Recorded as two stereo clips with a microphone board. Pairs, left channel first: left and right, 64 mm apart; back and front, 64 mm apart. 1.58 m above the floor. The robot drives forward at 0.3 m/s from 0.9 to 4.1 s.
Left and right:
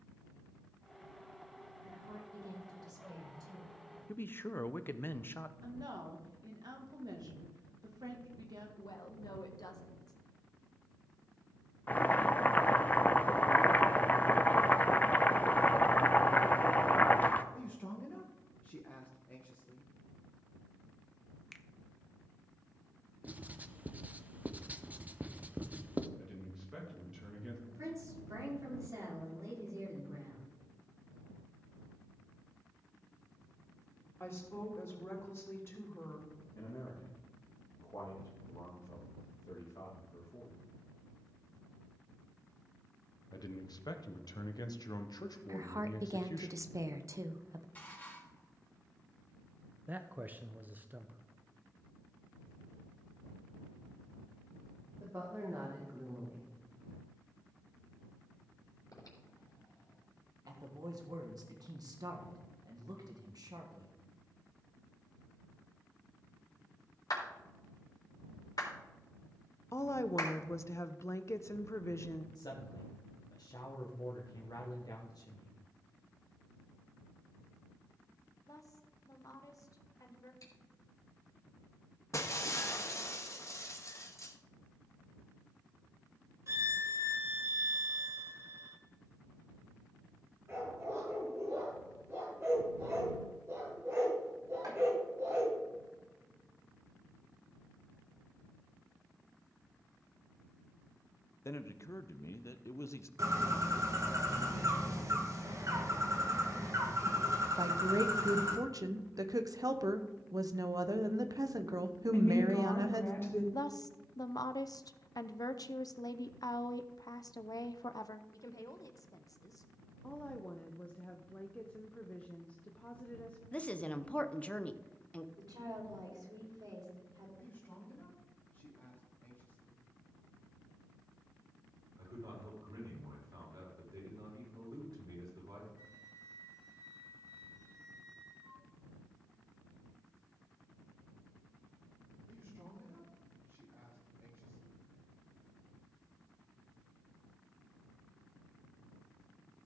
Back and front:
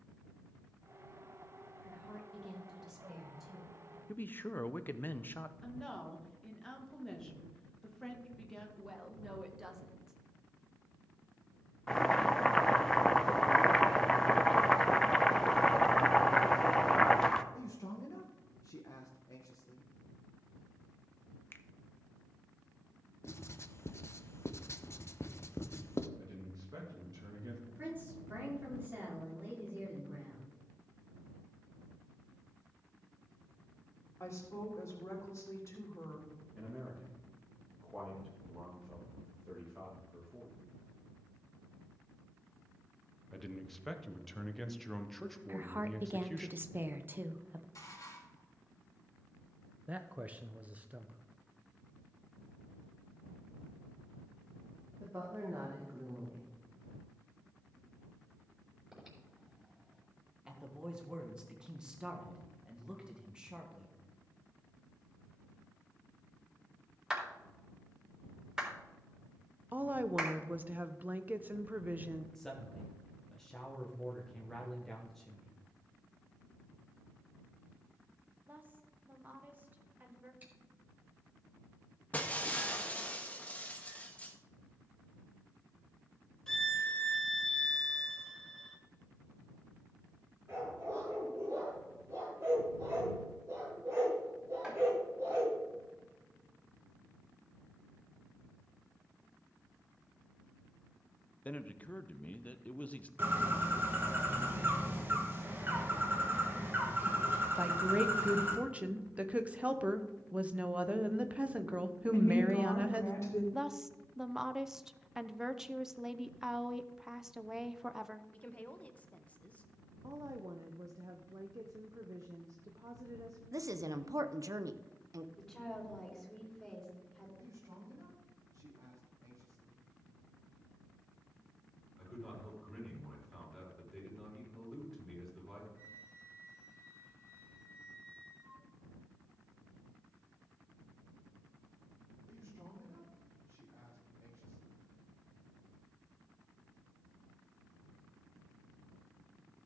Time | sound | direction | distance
1.8 | a woman speaking | 75° right | 3 m
4.1 | a man speaking | 135° left | 0.5 m
5.6 | a woman speaking | 100° right | 1.9 m
8.8 | a woman speaking | 80° left | 1.4 m
11.9 | boiling | 110° left | 0.6 m
17.5 | a man speaking | 155° left | 1.1 m
21.5 | a finger snap | 175° left | 0.7 m
23.2 | writing | 150° right | 0.5 m
26.2 | a man speaking | 10° right | 2.5 m
27.7 | a woman speaking | 55° right | 4 m
34.2 | a woman speaking | 140° left | 3.5 m
36.5 | a man speaking | 85° left | 2 m
43.3 | a man speaking | 95° left | 1.0 m
45.5 | a woman speaking | 55° right | 0.8 m
47.8 | dishes clattering | 155° left | 2.0 m
49.9 | a man speaking | 50° right | 0.5 m
55.0 | a woman speaking | 45° right | 1.8 m
58.9 | breathing | 85° left | 4 m
60.5 | a man speaking | 75° right | 1.4 m
67.1 | a clap | 75° left | 4 m
69.7 | a woman speaking | 55° left | 0.7 m
72.3 | a man speaking | 95° left | 1.2 m
78.5 | a woman speaking | 60° left | 1.2 m
80.4 | chewing | 65° left | 3 m
82.1 | breaking glass | 115° left | 1.3 m
86.5 | a violin | 105° right | 1.8 m
90.5 | a dog barking | 45° right | 5.5 m
94.6 | chopping | 80° right | 4 m
101.5 | a man speaking | 120° left | 0.7 m
103.2 | a bird | 55° right | 1.5 m
107.6 | a woman speaking | 70° right | 0.9 m
112.1 | a woman speaking | 140° left | 2.5 m
113.5 | a woman speaking | 80° left | 0.6 m
118.3 | a woman speaking | 115° left | 0.9 m
120.0 | a woman speaking | 25° left | 0.6 m
123.5 | a woman speaking | 20° left | 0.7 m
125.4 | a woman speaking | 95° right | 4 m
127.4 | a man speaking | 30° left | 3 m
132.0 | a man speaking | 90° right | 4 m
135.8 | a flute | 65° right | 4.5 m
142.3 | a man speaking | 40° right | 4.5 m